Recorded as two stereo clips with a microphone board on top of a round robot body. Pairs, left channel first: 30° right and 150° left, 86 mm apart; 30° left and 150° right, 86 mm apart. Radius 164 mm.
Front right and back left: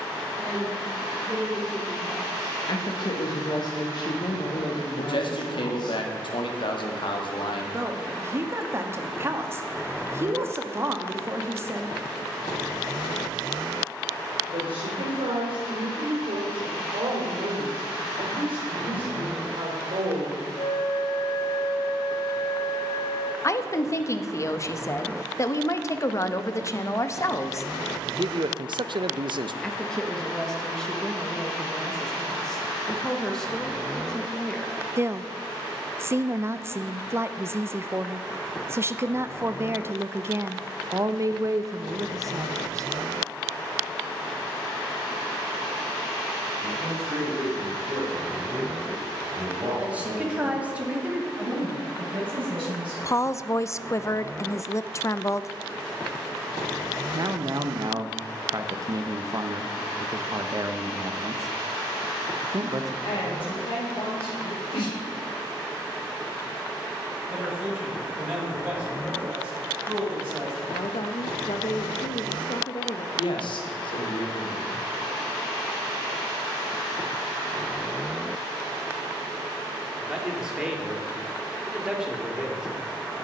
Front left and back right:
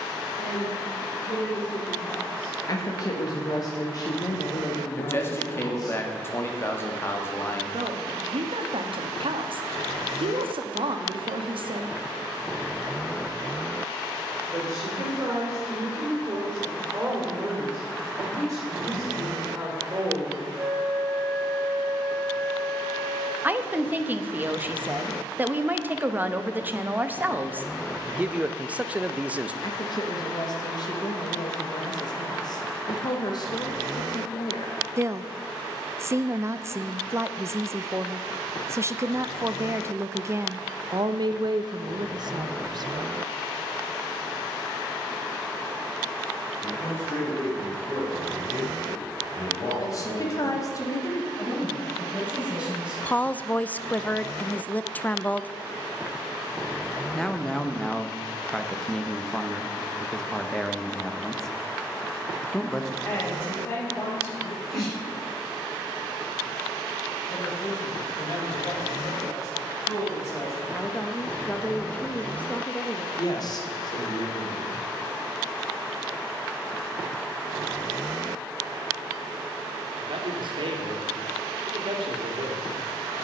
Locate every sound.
0.4 s a woman speaking: 65° left, 3.5 m
2.7 s a woman speaking: 10° right, 1.7 m
5.0 s a man speaking: 30° right, 2.0 m
7.7 s a woman speaking: 150° right, 1.3 m
14.5 s a woman speaking: 150° left, 3.5 m
20.6 s a flute: 75° right, 2.5 m
23.4 s a woman speaking: 80° right, 0.9 m
28.1 s a man speaking: 135° left, 0.6 m
29.6 s a woman speaking: 50° left, 1.5 m
35.0 s a woman speaking: 175° right, 0.6 m
40.9 s a woman speaking: 170° right, 1.0 m
46.6 s a man speaking: 95° left, 4.5 m
49.8 s a woman speaking: 75° left, 2.5 m
51.3 s a woman speaking: 130° left, 7 m
53.0 s a woman speaking: 30° right, 0.6 m
57.1 s a man speaking: 115° left, 1.0 m
63.0 s a woman speaking: 35° right, 5 m
64.4 s a sneeze: 55° right, 5.5 m
67.3 s a man speaking: 85° left, 6 m
70.7 s a woman speaking: 45° right, 0.9 m
73.2 s a man speaking: 10° right, 2 m
80.0 s a man speaking: 130° right, 2.5 m